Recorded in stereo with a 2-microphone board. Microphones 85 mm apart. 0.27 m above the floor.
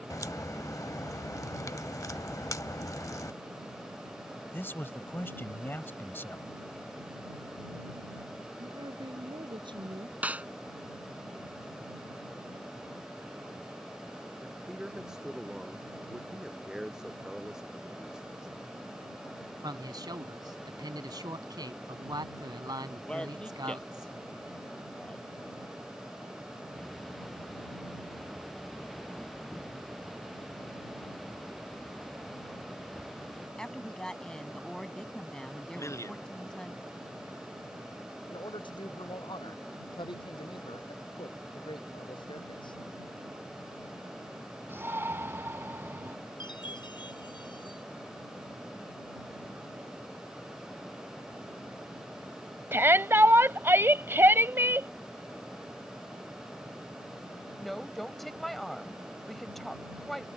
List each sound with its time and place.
0.1 s a crack: 40° left (ahead or behind)
4.5 s a man speaking: 25° left (ahead or behind)
8.6 s a woman speaking: 70° right (ahead or behind)
10.2 s a snare drum: 20° right (ahead or behind)
14.4 s a man speaking: 10° right (ahead or behind)
19.6 s a man speaking: 55° right (ahead or behind)
23.1 s a man speaking: 10° left (ahead or behind)
26.7 s ticking: centre (ahead or behind)
33.6 s a woman speaking: 10° left (ahead or behind)
35.7 s a man speaking: 40° left (ahead or behind)
38.3 s a man speaking: 70° left (ahead or behind)
44.7 s a shout: 30° right (ahead or behind)
46.4 s a chime: 65° left (ahead or behind)
52.7 s a shout: 30° right (ahead or behind)
57.6 s a woman speaking: centre (ahead or behind)